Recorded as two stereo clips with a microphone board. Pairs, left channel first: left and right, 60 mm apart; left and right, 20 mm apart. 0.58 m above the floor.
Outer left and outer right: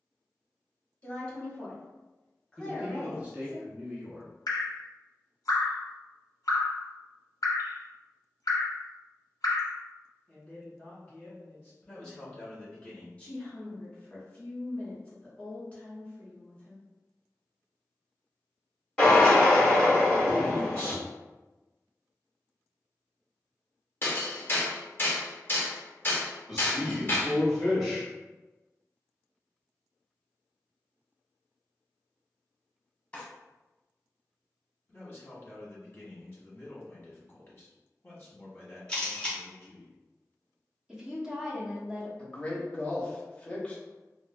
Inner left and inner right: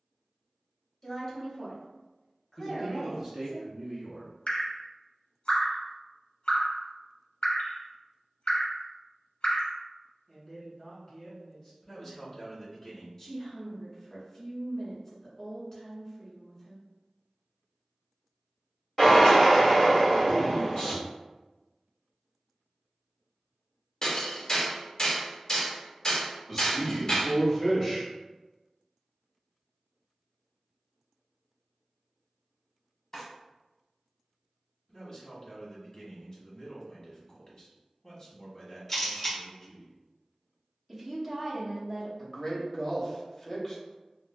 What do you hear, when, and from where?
1.0 s a woman speaking: 20° left (ahead or behind), 1.3 m
2.6 s a man speaking: 20° right (ahead or behind), 0.6 m
4.5 s dripping: 70° left (ahead or behind), 0.6 m
10.3 s a man speaking: 20° left (ahead or behind), 1.8 m
11.8 s a man speaking: 10° left (ahead or behind), 1.5 m
13.2 s a woman speaking: 25° left (ahead or behind), 1.2 m
19.0 s a drill: 10° left (ahead or behind), 1.9 m
24.0 s hammering: 35° left (ahead or behind), 0.7 m
26.5 s a man speaking: centre (ahead or behind), 1.8 m
33.1 s a drawer: 20° left (ahead or behind), 1.1 m
34.9 s a man speaking: 30° left (ahead or behind), 1.0 m
38.9 s a camera shutter: 20° left (ahead or behind), 1.0 m
40.9 s a woman speaking: 10° right (ahead or behind), 1.0 m
42.2 s a man speaking: 20° left (ahead or behind), 0.8 m